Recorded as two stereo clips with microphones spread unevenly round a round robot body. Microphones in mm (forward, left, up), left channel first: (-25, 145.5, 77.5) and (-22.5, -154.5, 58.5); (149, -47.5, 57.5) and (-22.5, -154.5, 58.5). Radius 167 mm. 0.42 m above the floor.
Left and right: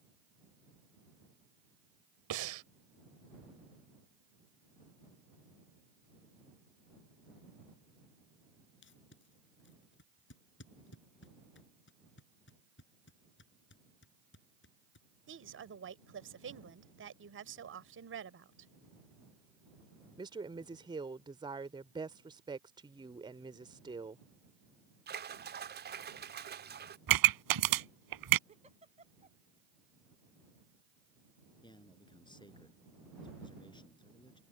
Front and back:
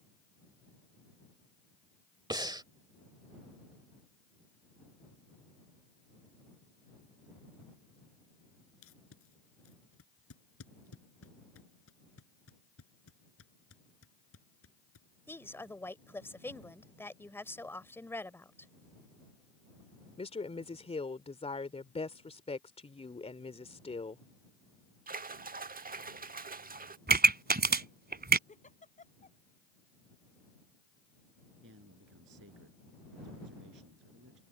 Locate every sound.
2.3 s breathing: 75° right
8.8 s tape being pulled: 35° left
15.3 s a woman speaking: 45° right
20.2 s a woman speaking: 20° right
25.1 s a splash: 125° right
27.1 s a pop: 105° right
28.5 s a giggle: 20° right
31.6 s a man speaking: 165° left